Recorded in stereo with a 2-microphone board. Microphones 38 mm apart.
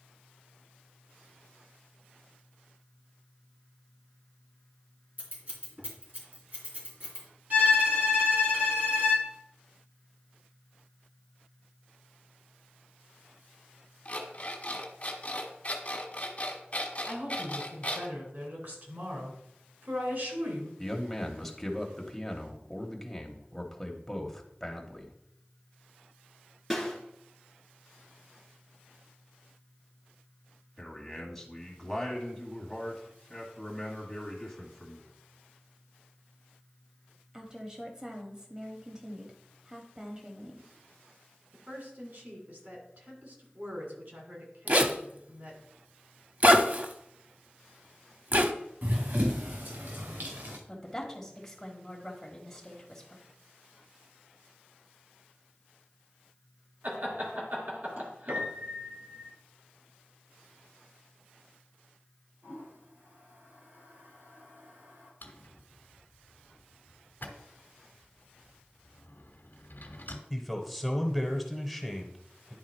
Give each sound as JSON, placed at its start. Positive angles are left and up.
{"t": 5.2, "sound": "scissors", "side_deg": -50, "distance_m": 3.0}
{"t": 7.5, "sound": "a violin", "side_deg": -50, "distance_m": 2.5}
{"t": 14.1, "sound": "an alarm clock", "side_deg": 35, "distance_m": 1.3}
{"t": 17.1, "sound": "a woman speaking", "side_deg": -65, "distance_m": 3.0}
{"t": 20.8, "sound": "a man speaking", "side_deg": 5, "distance_m": 1.0}
{"t": 26.7, "sound": "a snare drum", "side_deg": -10, "distance_m": 2.5}
{"t": 30.8, "sound": "a man speaking", "side_deg": 0, "distance_m": 1.8}
{"t": 37.3, "sound": "a woman speaking", "side_deg": -20, "distance_m": 0.9}
{"t": 41.5, "sound": "a woman speaking", "side_deg": -60, "distance_m": 2.5}
{"t": 44.7, "sound": "a zipper", "side_deg": -45, "distance_m": 0.6}
{"t": 48.8, "sound": "running footsteps", "side_deg": -55, "distance_m": 1.5}
{"t": 50.7, "sound": "a woman speaking", "side_deg": 10, "distance_m": 1.6}
{"t": 56.8, "sound": "laughter", "side_deg": -60, "distance_m": 3.5}
{"t": 58.3, "sound": "a piano", "side_deg": -75, "distance_m": 1.9}
{"t": 62.4, "sound": "a toilet flushing", "side_deg": -75, "distance_m": 4.5}
{"t": 65.2, "sound": "a drawer", "side_deg": 60, "distance_m": 1.2}
{"t": 70.3, "sound": "a man speaking", "side_deg": -5, "distance_m": 0.9}